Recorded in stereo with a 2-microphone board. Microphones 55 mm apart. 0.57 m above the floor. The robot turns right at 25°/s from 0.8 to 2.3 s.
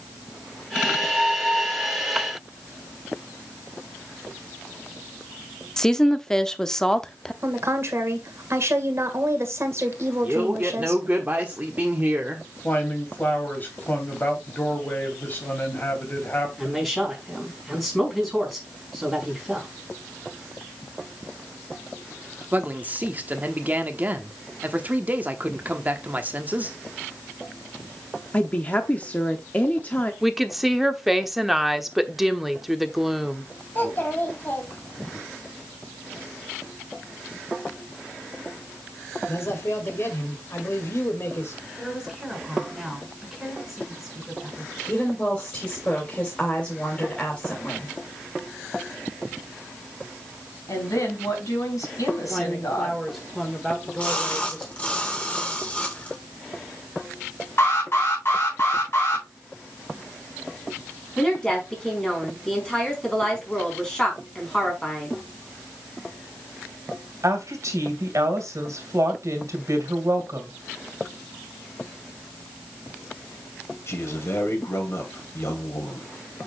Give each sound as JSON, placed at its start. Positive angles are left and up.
{"t": 5.8, "sound": "a woman speaking", "side_deg": 10, "distance_m": 0.8}
{"t": 7.4, "sound": "a woman speaking", "side_deg": -55, "distance_m": 1.9}
{"t": 10.2, "sound": "a man speaking", "side_deg": -30, "distance_m": 1.3}
{"t": 12.6, "sound": "a man speaking", "side_deg": 35, "distance_m": 3.0}
{"t": 16.6, "sound": "a man speaking", "side_deg": 0, "distance_m": 4.0}
{"t": 22.5, "sound": "a man speaking", "side_deg": -30, "distance_m": 1.2}
{"t": 28.3, "sound": "a woman speaking", "side_deg": 25, "distance_m": 0.9}
{"t": 30.2, "sound": "a woman speaking", "side_deg": -5, "distance_m": 1.0}
{"t": 33.8, "sound": "a child speaking", "side_deg": 35, "distance_m": 3.0}
{"t": 39.3, "sound": "a man speaking", "side_deg": 50, "distance_m": 2.5}
{"t": 41.7, "sound": "a woman speaking", "side_deg": 0, "distance_m": 5.5}
{"t": 44.9, "sound": "a woman speaking", "side_deg": 25, "distance_m": 2.5}
{"t": 50.7, "sound": "a woman speaking", "side_deg": 80, "distance_m": 4.0}
{"t": 52.3, "sound": "a man speaking", "side_deg": 5, "distance_m": 1.8}
{"t": 53.7, "sound": "a splash", "side_deg": 25, "distance_m": 1.8}
{"t": 57.6, "sound": "an alarm", "side_deg": 45, "distance_m": 4.5}
{"t": 61.2, "sound": "a woman speaking", "side_deg": 10, "distance_m": 5.0}
{"t": 67.2, "sound": "a woman speaking", "side_deg": -70, "distance_m": 2.5}
{"t": 73.9, "sound": "a man speaking", "side_deg": 55, "distance_m": 3.0}